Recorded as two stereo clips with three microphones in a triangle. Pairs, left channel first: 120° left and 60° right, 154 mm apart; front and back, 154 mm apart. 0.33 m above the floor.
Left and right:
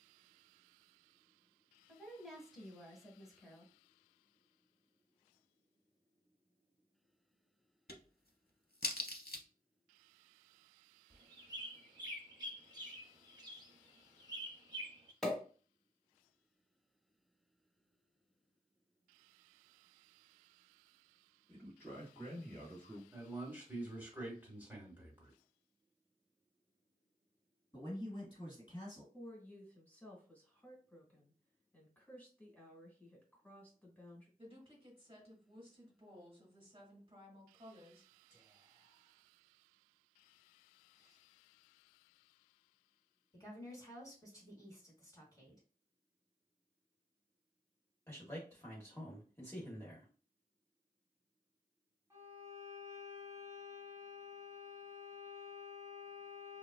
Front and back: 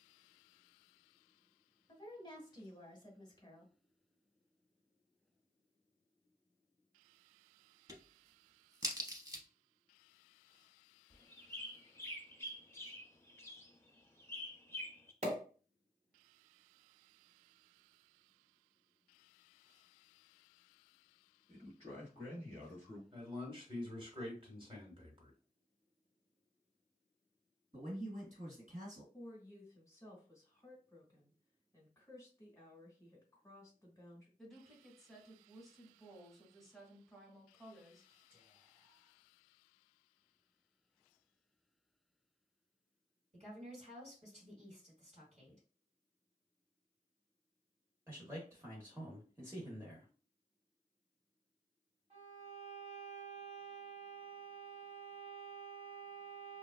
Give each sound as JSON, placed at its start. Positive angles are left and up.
{"t": 1.9, "sound": "a woman speaking", "azimuth_deg": 30, "distance_m": 0.9}
{"t": 7.9, "sound": "a crack", "azimuth_deg": 115, "distance_m": 0.5}
{"t": 11.1, "sound": "a bird", "azimuth_deg": -55, "distance_m": 0.5}
{"t": 15.2, "sound": "a pop", "azimuth_deg": -155, "distance_m": 1.4}
{"t": 21.5, "sound": "a man speaking", "azimuth_deg": -175, "distance_m": 1.3}
{"t": 23.1, "sound": "a man speaking", "azimuth_deg": -135, "distance_m": 1.3}
{"t": 27.7, "sound": "a man speaking", "azimuth_deg": 170, "distance_m": 2.0}
{"t": 29.1, "sound": "a woman speaking", "azimuth_deg": 50, "distance_m": 1.0}
{"t": 34.4, "sound": "a woman speaking", "azimuth_deg": -90, "distance_m": 1.2}
{"t": 38.3, "sound": "whispering", "azimuth_deg": -120, "distance_m": 1.8}
{"t": 43.3, "sound": "a woman speaking", "azimuth_deg": 180, "distance_m": 1.9}
{"t": 48.1, "sound": "a man speaking", "azimuth_deg": 150, "distance_m": 0.9}
{"t": 52.1, "sound": "a violin", "azimuth_deg": -130, "distance_m": 0.6}